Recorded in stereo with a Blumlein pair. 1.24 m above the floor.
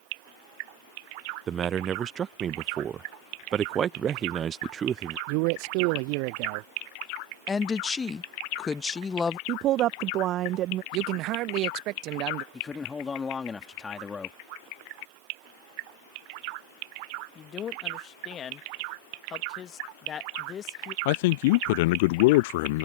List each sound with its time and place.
1.5 s a man speaking: 25° right
5.3 s a man speaking: 45° right
7.5 s a woman speaking: 15° left
9.5 s a woman speaking: 35° right
10.9 s a man speaking: 40° right
12.5 s a man speaking: 15° left
17.4 s a man speaking: 25° left
21.1 s a man speaking: 50° left